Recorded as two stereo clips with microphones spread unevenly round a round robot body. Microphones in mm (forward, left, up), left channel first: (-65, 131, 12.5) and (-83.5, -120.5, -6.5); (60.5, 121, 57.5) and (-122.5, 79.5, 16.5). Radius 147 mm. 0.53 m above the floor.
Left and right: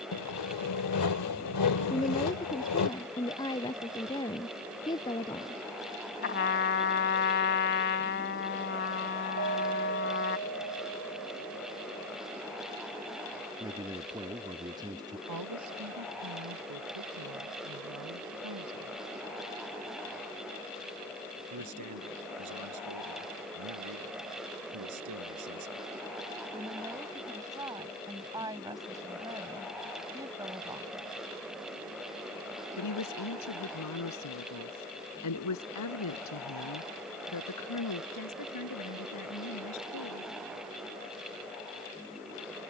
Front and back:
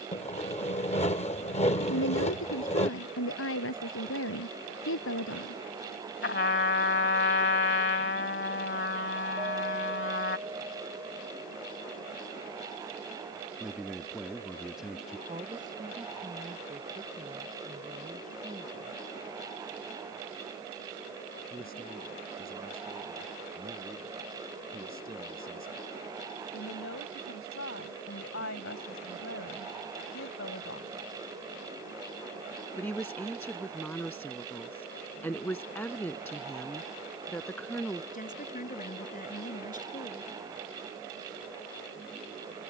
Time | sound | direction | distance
0.1 | sawing | 70° left | ?
1.9 | a woman speaking | 10° left | ?
6.2 | a trumpet | 30° left | ?
9.4 | a clink | 90° right | ?
13.6 | a man speaking | 120° right | ?
15.3 | a woman speaking | 95° right | ?
21.5 | a man speaking | 90° right | ?
26.5 | a woman speaking | 15° right | ?
32.8 | a woman speaking | 90° left | ?
38.1 | a woman speaking | 55° left | ?